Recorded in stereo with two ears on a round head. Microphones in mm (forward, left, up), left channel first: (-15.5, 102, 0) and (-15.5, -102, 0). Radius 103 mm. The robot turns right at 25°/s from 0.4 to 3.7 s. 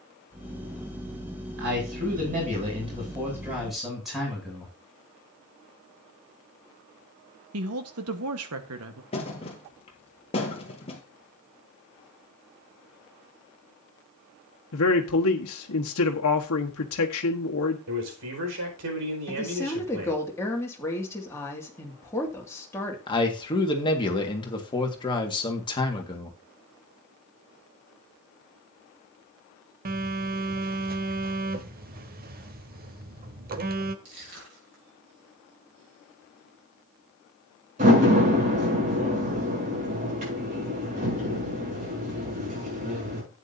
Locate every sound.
1.6 s a man speaking: 55° right, 8 m; by 4.7 s straight ahead, 8 m
7.5 s a woman speaking: 70° right (ahead or behind), 1.4 m
9.1 s a thud: 25° left (ahead or behind), 1.9 m
14.7 s a man speaking: 65° left (ahead or behind), 1.5 m
17.9 s a man speaking: 80° right, 5 m
19.3 s a woman speaking: 10° left (ahead or behind), 2 m
23.1 s a man speaking: 20° left (ahead or behind), 1.8 m
29.9 s a phone buzzing: 40° right (ahead or behind), 1.0 m
34.0 s crushing: 55° right (ahead or behind), 6.5 m
37.8 s a door slam: 35° right (ahead or behind), 9 m